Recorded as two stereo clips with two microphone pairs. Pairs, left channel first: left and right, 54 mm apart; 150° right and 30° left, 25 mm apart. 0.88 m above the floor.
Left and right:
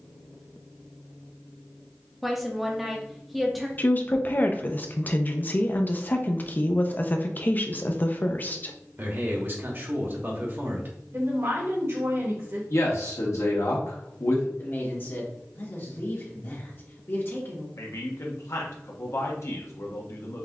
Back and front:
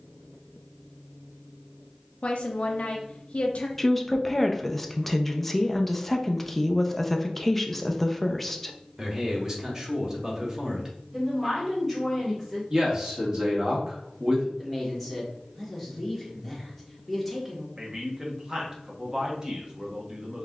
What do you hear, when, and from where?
2.2 s a woman speaking: straight behind, 0.7 m
3.8 s a woman speaking: 130° left, 0.6 m
9.0 s a man speaking: 45° right, 1.2 m
11.1 s a woman speaking: 60° right, 2.5 m
12.7 s a man speaking: 90° left, 1.5 m
14.6 s a man speaking: 125° left, 1.5 m
17.8 s a man speaking: 90° left, 1.2 m